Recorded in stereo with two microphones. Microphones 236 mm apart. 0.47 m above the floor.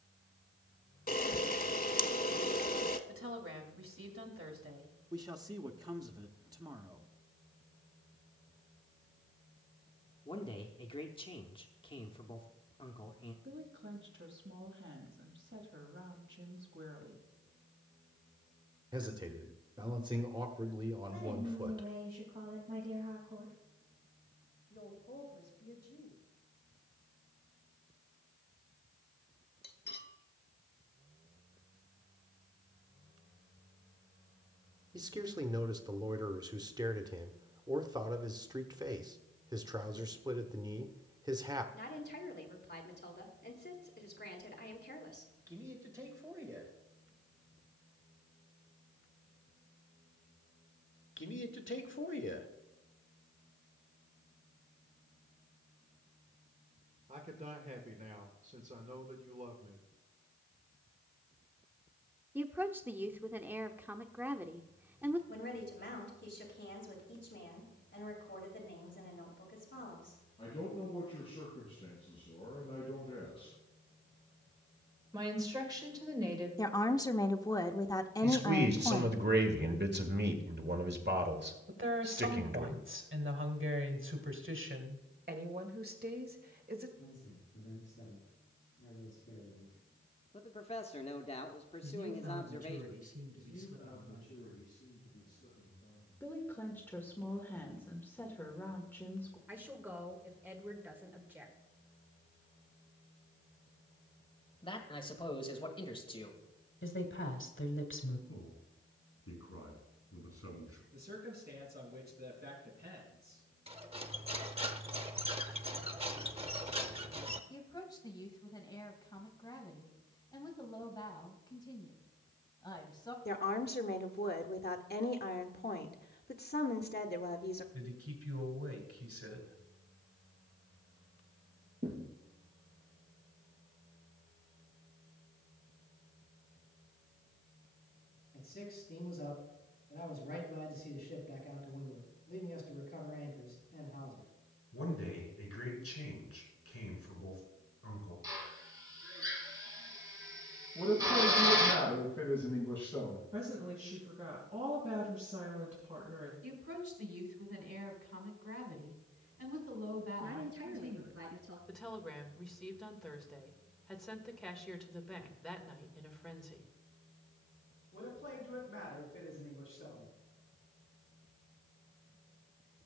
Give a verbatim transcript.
A telegram received on Thursday. We shall see what comes of it tomorrow. One day, a great change came for both Uncle and Billy clenched her small hands and set her round chin squarely. Hesitated, balancing awkwardly on I one foot. I didn't mean the way you should call it, my dear Harcourt. Lord Hall must be a Jew. He scarcely noticed the loiterers who stared at him, or thought of his streaked face, his trousers split at the knee, his hat. Not entirely, replied Matilda, and since it is granted, I am careless. Gimme it to take for you. Gimme it to take for you. I could die happy now, since I know that you love me. He approached the youth with an air of comic gravity, and when ready to mount, he shook hands with each man and recorded the names in a notebook as follows. I don't know what your circumstances are, and I don't ask. My instruction to the natives... Their arms are made of wood without any iron point. He squeezed some of the gravy and bits of meat into one of his bottles. But there are some points in the Hungarian superstition. Anyone who stays is a... But the professor, no doubt, was pursuing his observations. Billy clenched her small hands and set her round chin square. I shall go if Edward doesn't object. That, I suppose, is what interests you. As they passed, their lips moved. Oh, he cried with a sudden shock. The circumstance on which the effect depends. He approached the youth with an air of comic gravity, and with a low bow, continued. I'm sorry. Their arms are made of wood without any iron point, but some instead thereof use a... Did he keep you awake, he said. At six, steam was up, and I was right glad to see the ship back out to windward, leaving us to recover anchors and hawser. One day, a great change came for both Uncle. What a play do it matter if it is an English stone? Presently, she forgot all about her silent partner. He approached the youth with an air of comic gravity, and with a low bow... Not entirely, replied Matilda. The telegram, received on Thursday, had sent the cashier to the bank that night in a frenzy. What a plague do it matter if it is an English stone?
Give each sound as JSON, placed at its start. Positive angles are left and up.
{"t": 1.1, "sound": "a camera shutter", "side_deg": 35, "distance_m": 0.7}
{"t": 3.1, "sound": "a woman speaking", "side_deg": -60, "distance_m": 2.0}
{"t": 5.1, "sound": "a man speaking", "side_deg": -15, "distance_m": 0.7}
{"t": 10.2, "sound": "a man speaking", "side_deg": 20, "distance_m": 0.9}
{"t": 13.4, "sound": "a woman speaking", "side_deg": -55, "distance_m": 2.5}
{"t": 18.9, "sound": "a man speaking", "side_deg": -20, "distance_m": 1.3}
{"t": 21.1, "sound": "a woman speaking", "side_deg": -40, "distance_m": 3.0}
{"t": 24.7, "sound": "a woman speaking", "side_deg": 45, "distance_m": 3.0}
{"t": 29.6, "sound": "cutlery clinking", "side_deg": 45, "distance_m": 0.9}
{"t": 34.9, "sound": "a man speaking", "side_deg": -15, "distance_m": 0.9}
{"t": 41.7, "sound": "a woman speaking", "side_deg": 45, "distance_m": 2.0}
{"t": 45.5, "sound": "a man speaking", "side_deg": -15, "distance_m": 2.5}
{"t": 51.2, "sound": "a man speaking", "side_deg": 55, "distance_m": 1.3}
{"t": 57.1, "sound": "a man speaking", "side_deg": -30, "distance_m": 1.2}
{"t": 62.4, "sound": "a woman speaking", "side_deg": -10, "distance_m": 0.8}
{"t": 65.3, "sound": "a woman speaking", "side_deg": 50, "distance_m": 2.5}
{"t": 70.4, "sound": "a man speaking", "side_deg": 20, "distance_m": 5.0}
{"t": 75.1, "sound": "a woman speaking", "side_deg": -15, "distance_m": 2.0}
{"t": 76.6, "sound": "a woman speaking", "side_deg": 15, "distance_m": 0.7}
{"t": 78.2, "sound": "a man speaking", "side_deg": -45, "distance_m": 1.5}
{"t": 81.7, "sound": "a woman speaking", "side_deg": -55, "distance_m": 1.9}
{"t": 85.3, "sound": "a woman speaking", "side_deg": -40, "distance_m": 1.6}
{"t": 87.0, "sound": "a man speaking", "side_deg": 55, "distance_m": 4.5}
{"t": 90.3, "sound": "a man speaking", "side_deg": 25, "distance_m": 0.8}
{"t": 91.8, "sound": "a man speaking", "side_deg": -75, "distance_m": 3.0}
{"t": 93.3, "sound": "a man speaking", "side_deg": 35, "distance_m": 6.0}
{"t": 96.2, "sound": "a woman speaking", "side_deg": 10, "distance_m": 1.5}
{"t": 99.5, "sound": "a woman speaking", "side_deg": -10, "distance_m": 1.8}
{"t": 104.6, "sound": "a man speaking", "side_deg": 20, "distance_m": 1.7}
{"t": 106.8, "sound": "a woman speaking", "side_deg": 55, "distance_m": 1.5}
{"t": 108.3, "sound": "a man speaking", "side_deg": 75, "distance_m": 4.5}
{"t": 110.9, "sound": "a man speaking", "side_deg": -40, "distance_m": 3.5}
{"t": 113.7, "sound": "cutlery clinking", "side_deg": -25, "distance_m": 0.8}
{"t": 117.5, "sound": "a woman speaking", "side_deg": 15, "distance_m": 2.0}
{"t": 123.2, "sound": "a woman speaking", "side_deg": 40, "distance_m": 1.0}
{"t": 127.7, "sound": "a man speaking", "side_deg": -70, "distance_m": 3.0}
{"t": 131.8, "sound": "a thud", "side_deg": -40, "distance_m": 3.0}
{"t": 138.3, "sound": "a man speaking", "side_deg": 40, "distance_m": 4.5}
{"t": 144.7, "sound": "a man speaking", "side_deg": 70, "distance_m": 4.5}
{"t": 148.2, "sound": "a drill", "side_deg": -15, "distance_m": 3.0}
{"t": 150.8, "sound": "a man speaking", "side_deg": 10, "distance_m": 5.5}
{"t": 153.3, "sound": "a woman speaking", "side_deg": -30, "distance_m": 4.0}
{"t": 156.4, "sound": "a woman speaking", "side_deg": -75, "distance_m": 3.5}
{"t": 160.2, "sound": "a woman speaking", "side_deg": -75, "distance_m": 4.5}
{"t": 161.7, "sound": "a woman speaking", "side_deg": 0, "distance_m": 1.5}
{"t": 167.9, "sound": "a man speaking", "side_deg": 55, "distance_m": 4.0}